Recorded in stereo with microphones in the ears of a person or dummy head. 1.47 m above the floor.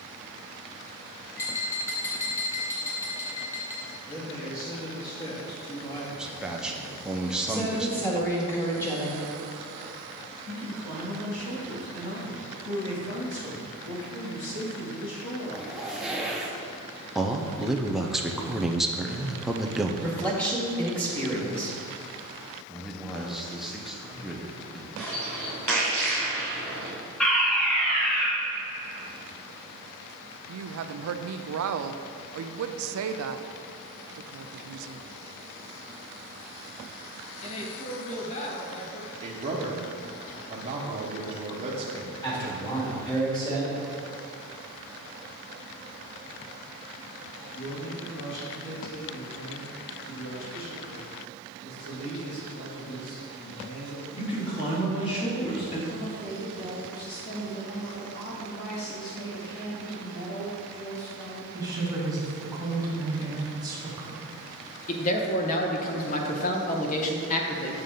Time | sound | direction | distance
1.4 | tapping | 15° left (ahead or behind) | 1.9 m
4.1 | a man speaking | 20° left (ahead or behind) | 1.3 m
6.2 | a man speaking | centre (ahead or behind) | 0.8 m
7.5 | a woman speaking | 15° left (ahead or behind) | 2.0 m
10.5 | a man speaking | 75° left (ahead or behind) | 2.5 m
15.5 | a zipper | centre (ahead or behind) | 1.0 m
17.1 | a man speaking | centre (ahead or behind) | 0.6 m
20.0 | a man speaking | 10° left (ahead or behind) | 1.5 m
22.7 | a man speaking | centre (ahead or behind) | 0.9 m
25.0 | a bird | 15° left (ahead or behind) | 2.5 m
27.2 | a fire alarm | 10° left (ahead or behind) | 2.5 m
30.5 | a woman speaking | 70° right (ahead or behind) | 0.5 m
37.4 | a woman speaking | 40° left (ahead or behind) | 1.6 m
39.2 | a man speaking | 30° right (ahead or behind) | 0.9 m
42.2 | a man speaking | 25° left (ahead or behind) | 3 m
47.5 | a man speaking | 65° left (ahead or behind) | 2.5 m
54.2 | a man speaking | 30° left (ahead or behind) | 2.5 m
55.9 | a woman speaking | 55° left (ahead or behind) | 2.5 m
61.5 | a woman speaking | 15° right (ahead or behind) | 1.8 m
64.9 | a man speaking | 45° left (ahead or behind) | 1.1 m